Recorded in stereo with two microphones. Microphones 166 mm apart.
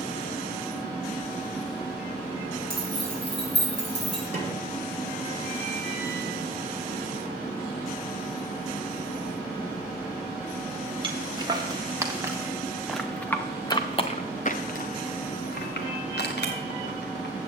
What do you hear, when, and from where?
2.7 s keys jangling: 70° left (ahead or behind), 5 m; by 4.2 s 80° left, 5.5 m
4.3 s a snare drum: 40° right (ahead or behind), 2 m
11.0 s footsteps: 30° right (ahead or behind), 1.9 m; by 17.4 s 80° left, 2 m